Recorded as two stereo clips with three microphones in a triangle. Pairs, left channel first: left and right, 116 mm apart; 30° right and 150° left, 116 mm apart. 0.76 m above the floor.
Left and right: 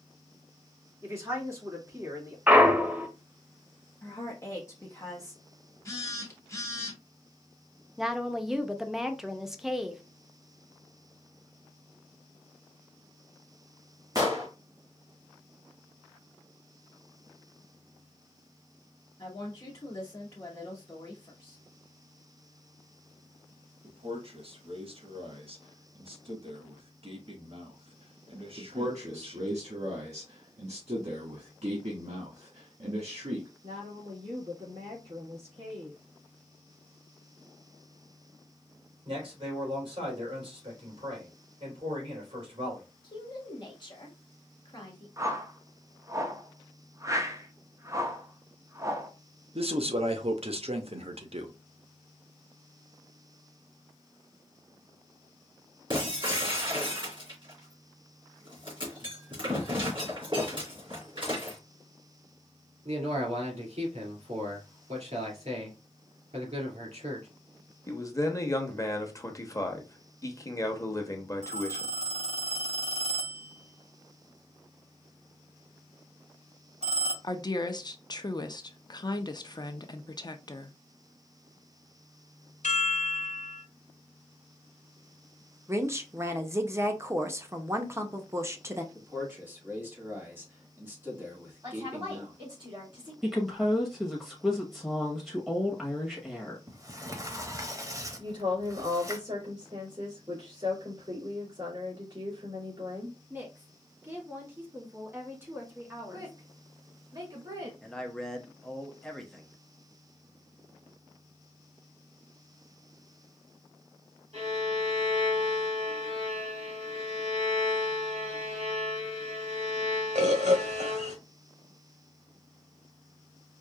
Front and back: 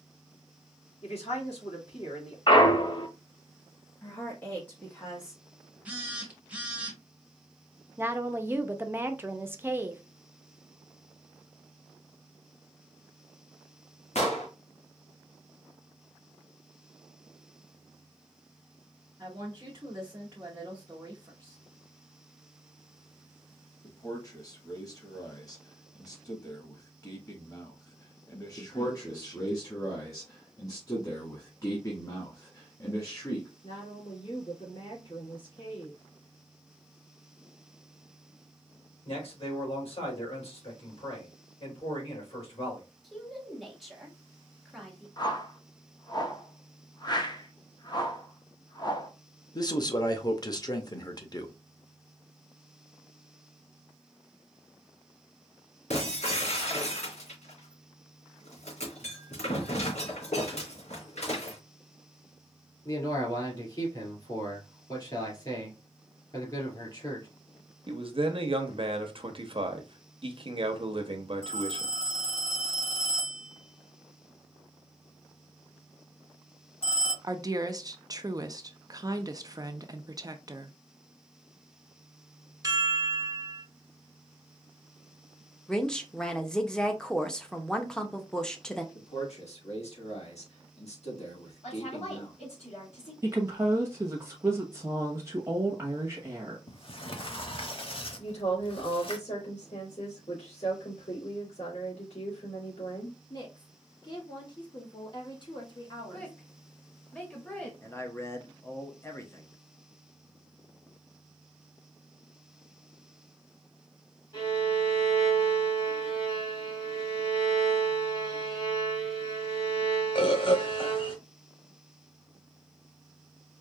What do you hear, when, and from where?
1.0 s a man speaking: 25° right, 2 m
2.5 s a clunk: 20° right, 0.6 m
4.0 s a woman speaking: 40° left, 1.1 m
5.8 s a phone buzzing: 90° left, 1.1 m
8.0 s a woman speaking: 175° right, 0.5 m
14.2 s an explosion: 35° right, 1.8 m
19.2 s a woman speaking: 110° left, 1.1 m
23.8 s a man speaking: 80° right, 1.3 m
28.6 s a man speaking: 85° right, 1.3 m
33.6 s a woman speaking: 75° right, 2.5 m
39.0 s a man speaking: 55° right, 3 m
43.0 s a woman speaking: 60° left, 1.5 m
45.2 s a whoosh: 45° right, 0.7 m
49.5 s a man speaking: 80° right, 0.8 m
55.9 s breaking glass: 45° right, 2.5 m
62.9 s a man speaking: 80° right, 2 m
67.9 s a man speaking: 140° left, 0.8 m
71.4 s a phone ringing: 60° right, 2.5 m
77.2 s a woman speaking: 115° left, 0.5 m
82.6 s a chime: 95° left, 1.0 m
85.7 s a woman speaking: 105° right, 0.6 m
89.0 s a man speaking: 15° right, 1.7 m
91.6 s a woman speaking: 25° right, 2.5 m
93.2 s a woman speaking: straight behind, 0.9 m
96.7 s a sliding door: 35° right, 0.7 m
98.2 s a woman speaking: 40° right, 2.5 m
103.3 s a woman speaking: 25° right, 1.2 m
106.1 s a woman speaking: 100° right, 0.9 m
107.8 s a man speaking: 10° left, 0.7 m
114.3 s a violin: 70° right, 2.5 m
120.2 s a bird: 75° right, 1.3 m